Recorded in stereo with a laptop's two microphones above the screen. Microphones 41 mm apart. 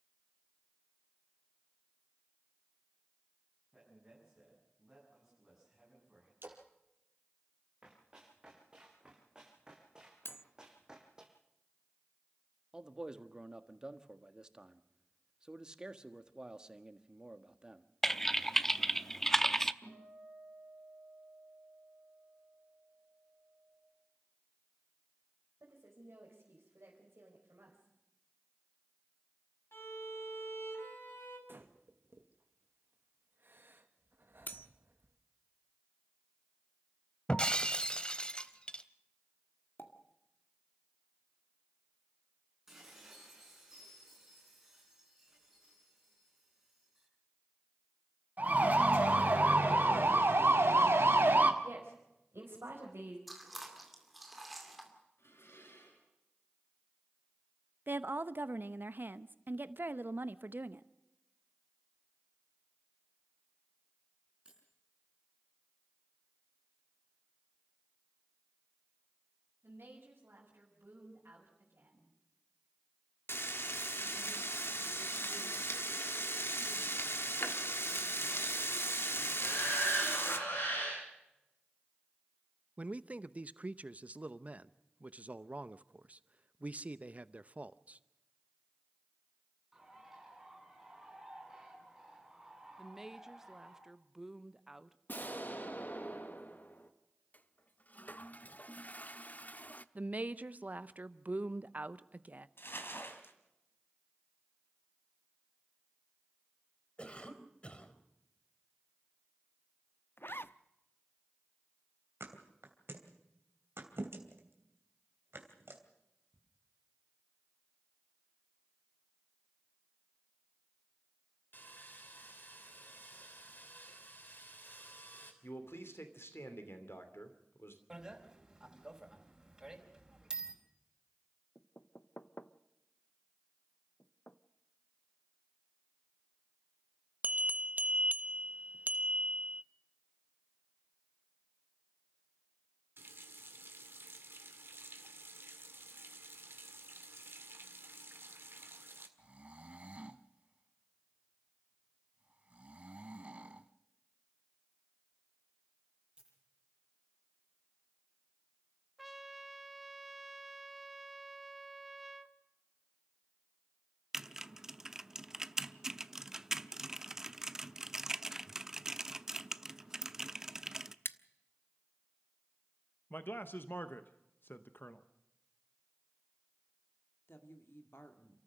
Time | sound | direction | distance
3.7 | a man speaking | 10° right (ahead or behind) | 7.5 m
6.4 | a splash | 65° right (ahead or behind) | 4 m
7.8 | running footsteps | 20° right (ahead or behind) | 7 m
10.2 | cutlery clinking | 70° left (ahead or behind) | 0.5 m
12.7 | a man speaking | 20° right (ahead or behind) | 1.6 m
18.0 | typing on a keyboard | 10° left (ahead or behind) | 0.8 m
19.8 | a guitar | 55° left (ahead or behind) | 8 m
25.6 | a woman speaking | 70° right (ahead or behind) | 4.5 m
29.7 | a violin | 75° left (ahead or behind) | 5 m
31.5 | breathing | 60° right (ahead or behind) | 1.6 m
34.5 | cutlery clinking | 50° left (ahead or behind) | 0.9 m
37.3 | breaking glass | 25° left (ahead or behind) | 1.0 m
39.8 | a pop | 70° left (ahead or behind) | 1.9 m
42.7 | dishes clattering | 10° right (ahead or behind) | 7.5 m
48.4 | a siren | 45° right (ahead or behind) | 4.5 m
51.6 | a woman speaking | 80° right | 4.5 m
53.3 | chewing | centre (ahead or behind) | 2.5 m
55.2 | dishes clattering | 90° left | 8 m
57.9 | a woman speaking | 55° right (ahead or behind) | 0.8 m
64.5 | cutlery clinking | 20° right (ahead or behind) | 6 m
69.6 | a woman speaking | 65° right (ahead or behind) | 6.5 m
73.3 | frying | 75° left (ahead or behind) | 1.3 m
79.4 | a shout | 80° left | 9.5 m
82.8 | a man speaking | 35° right (ahead or behind) | 0.8 m
89.7 | a bird | 10° right (ahead or behind) | 6.5 m
92.8 | a woman speaking | 10° right (ahead or behind) | 0.7 m
95.1 | an explosion | 50° left (ahead or behind) | 1.3 m
97.3 | a toilet flushing | 40° left (ahead or behind) | 0.6 m
100.0 | a woman speaking | 40° right (ahead or behind) | 0.7 m
102.6 | crumpling | 65° left (ahead or behind) | 2.0 m
107.0 | a cough | 25° left (ahead or behind) | 4 m
110.2 | a zipper | 65° left (ahead or behind) | 0.6 m
112.2 | a thud | 75° right (ahead or behind) | 2.5 m
116.3 | ticking | 20° right (ahead or behind) | 6.5 m
121.5 | sawing | 55° left (ahead or behind) | 3.5 m
125.4 | a man speaking | 80° left | 2.5 m
127.9 | a bicycle bell | 20° right (ahead or behind) | 3.5 m
131.6 | knocking | 45° left (ahead or behind) | 0.6 m
137.2 | a bell | 40° right (ahead or behind) | 0.7 m
143.0 | a running tap | 70° right (ahead or behind) | 1.8 m
149.2 | snoring | 35° right (ahead or behind) | 1.1 m
156.2 | a dropped coin | 20° right (ahead or behind) | 9 m
159.0 | a trumpet | centre (ahead or behind) | 1.9 m
164.1 | typing on a keyboard | 10° right (ahead or behind) | 0.6 m
171.1 | scissors | 70° left (ahead or behind) | 0.5 m
173.1 | a man speaking | 55° left (ahead or behind) | 0.8 m
177.3 | a woman speaking | 75° left (ahead or behind) | 1.8 m